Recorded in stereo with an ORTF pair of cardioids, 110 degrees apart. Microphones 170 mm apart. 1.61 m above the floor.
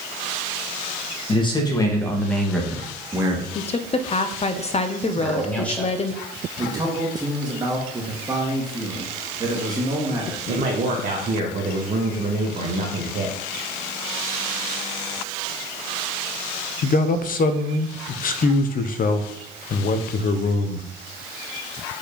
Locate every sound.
1.3 s a man speaking: 35° left, 2 m; by 3.5 s 25° right, 2 m
3.5 s a woman speaking: 40° left, 0.8 m
5.1 s a man speaking: 10° left, 1.4 m
6.6 s a man speaking: 25° right, 1.9 m
10.5 s a man speaking: 55° right, 1.2 m
16.8 s a man speaking: 60° left, 0.7 m